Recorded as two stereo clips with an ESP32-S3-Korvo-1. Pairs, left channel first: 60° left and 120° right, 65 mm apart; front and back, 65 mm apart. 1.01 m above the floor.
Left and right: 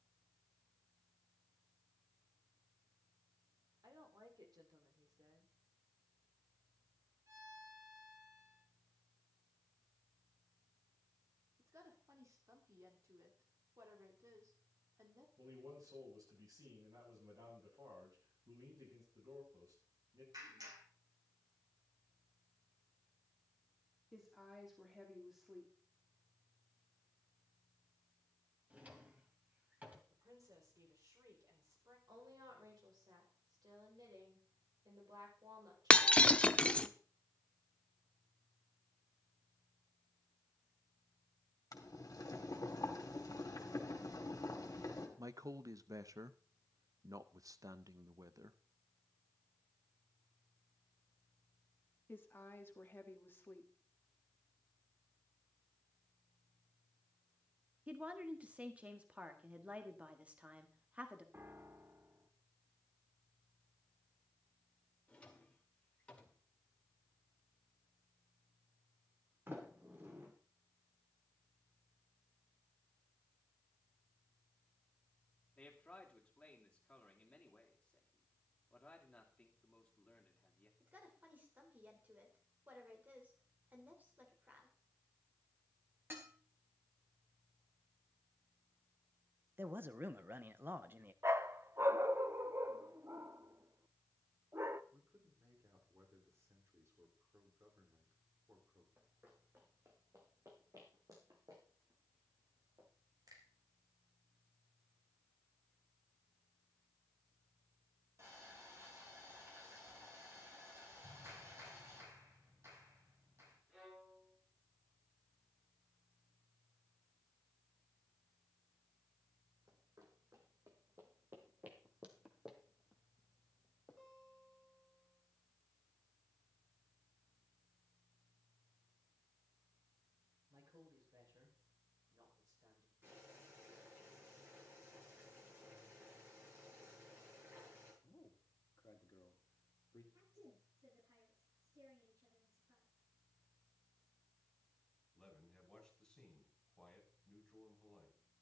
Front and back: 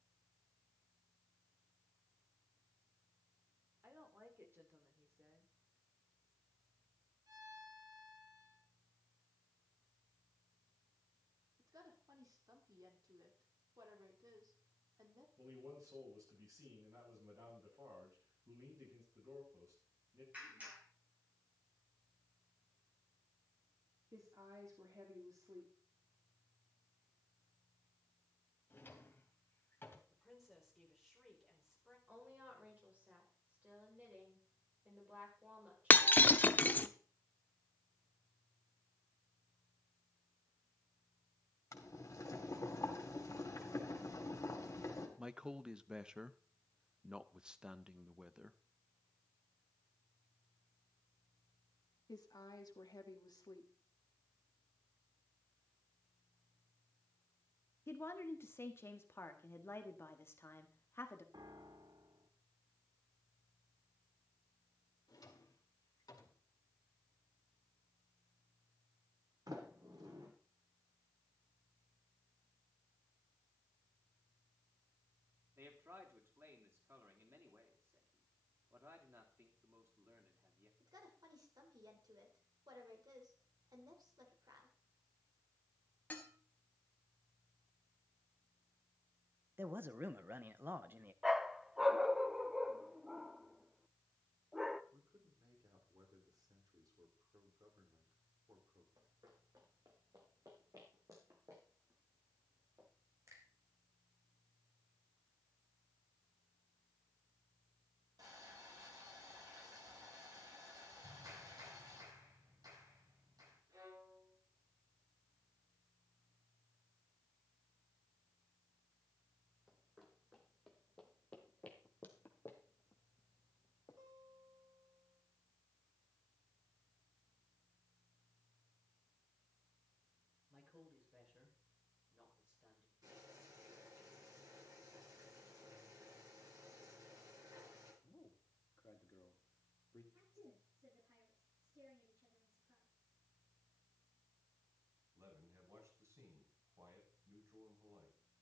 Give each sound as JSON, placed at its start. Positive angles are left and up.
{"t": 3.8, "sound": "a woman speaking", "azimuth_deg": -130, "distance_m": 2.5}
{"t": 7.3, "sound": "a violin", "azimuth_deg": -160, "distance_m": 1.8}
{"t": 11.6, "sound": "a woman speaking", "azimuth_deg": -160, "distance_m": 3.0}
{"t": 15.4, "sound": "a man speaking", "azimuth_deg": -150, "distance_m": 7.0}
{"t": 20.3, "sound": "a clap", "azimuth_deg": -115, "distance_m": 7.5}
{"t": 24.1, "sound": "a woman speaking", "azimuth_deg": 155, "distance_m": 2.5}
{"t": 28.7, "sound": "a drawer", "azimuth_deg": -55, "distance_m": 1.9}
{"t": 30.1, "sound": "a woman speaking", "azimuth_deg": -95, "distance_m": 4.5}
{"t": 32.1, "sound": "a woman speaking", "azimuth_deg": -115, "distance_m": 5.0}
{"t": 35.9, "sound": "breaking glass", "azimuth_deg": 10, "distance_m": 0.6}
{"t": 41.7, "sound": "boiling", "azimuth_deg": 35, "distance_m": 2.5}
{"t": 45.2, "sound": "a man speaking", "azimuth_deg": -105, "distance_m": 0.7}
{"t": 52.1, "sound": "a woman speaking", "azimuth_deg": 0, "distance_m": 1.5}
{"t": 57.9, "sound": "a woman speaking", "azimuth_deg": -50, "distance_m": 1.5}
{"t": 61.3, "sound": "a piano", "azimuth_deg": 180, "distance_m": 0.8}
{"t": 65.1, "sound": "a drawer", "azimuth_deg": -10, "distance_m": 2.0}
{"t": 69.5, "sound": "a sliding door", "azimuth_deg": 180, "distance_m": 3.0}
{"t": 75.6, "sound": "a man speaking", "azimuth_deg": 130, "distance_m": 3.0}
{"t": 80.8, "sound": "a woman speaking", "azimuth_deg": 175, "distance_m": 3.5}
{"t": 86.1, "sound": "dishes clattering", "azimuth_deg": -65, "distance_m": 2.0}
{"t": 89.6, "sound": "a man speaking", "azimuth_deg": -150, "distance_m": 0.8}
{"t": 91.2, "sound": "a dog barking", "azimuth_deg": -100, "distance_m": 0.6}
{"t": 94.9, "sound": "a man speaking", "azimuth_deg": -170, "distance_m": 4.0}
{"t": 99.0, "sound": "running footsteps", "azimuth_deg": 175, "distance_m": 3.5}
{"t": 103.3, "sound": "a finger snap", "azimuth_deg": -140, "distance_m": 3.5}
{"t": 108.2, "sound": "boiling", "azimuth_deg": -165, "distance_m": 5.0}
{"t": 111.0, "sound": "a clap", "azimuth_deg": -170, "distance_m": 8.5}
{"t": 113.7, "sound": "a violin", "azimuth_deg": 165, "distance_m": 6.5}
{"t": 119.7, "sound": "running footsteps", "azimuth_deg": -100, "distance_m": 2.5}
{"t": 124.0, "sound": "a guitar", "azimuth_deg": 150, "distance_m": 6.0}
{"t": 130.5, "sound": "a man speaking", "azimuth_deg": -105, "distance_m": 4.5}
{"t": 133.0, "sound": "boiling", "azimuth_deg": -175, "distance_m": 8.0}
{"t": 138.0, "sound": "a man speaking", "azimuth_deg": 35, "distance_m": 2.0}
{"t": 140.1, "sound": "a woman speaking", "azimuth_deg": -140, "distance_m": 10.0}
{"t": 145.2, "sound": "a man speaking", "azimuth_deg": 140, "distance_m": 5.0}